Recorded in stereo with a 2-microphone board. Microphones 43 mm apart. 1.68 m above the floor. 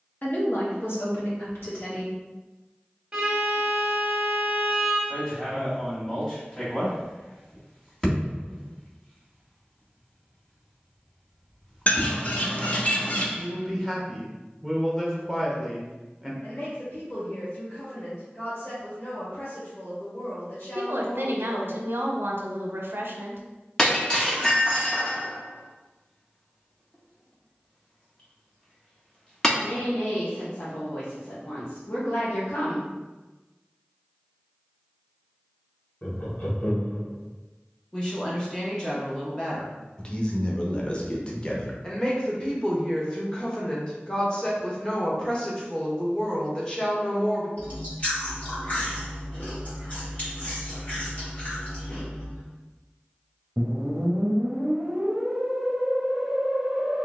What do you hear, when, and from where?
0.2 s a woman speaking: 45° left (ahead or behind), 1.1 m; by 2.2 s 65° left (ahead or behind), 2 m
3.1 s a violin: 15° right (ahead or behind), 1.2 m
5.1 s hammering: 20° left (ahead or behind), 1.8 m
11.9 s a bird: 35° left (ahead or behind), 0.6 m
13.4 s a man speaking: 10° left (ahead or behind), 0.9 m
16.4 s a woman speaking: 45° left (ahead or behind), 1.3 m
20.8 s a woman speaking: 65° right (ahead or behind), 0.7 m
23.8 s breaking glass: 20° left (ahead or behind), 1.0 m
29.6 s a woman speaking: 70° left (ahead or behind), 1.1 m
36.0 s laughter: 55° left (ahead or behind), 1.3 m
37.9 s a woman speaking: 25° left (ahead or behind), 1.4 m
40.0 s a man speaking: 25° left (ahead or behind), 0.7 m
41.8 s a woman speaking: 25° left (ahead or behind), 1.0 m
47.6 s chewing: 40° left (ahead or behind), 1.5 m
53.6 s a whoosh: 15° right (ahead or behind), 0.7 m